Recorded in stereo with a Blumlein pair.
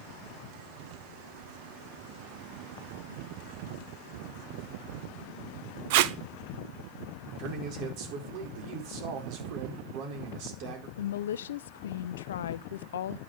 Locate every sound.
5.9 s tape being pulled: 50° right, 0.9 m
7.4 s a man speaking: 40° right, 5.5 m
11.0 s a woman speaking: 60° left, 0.8 m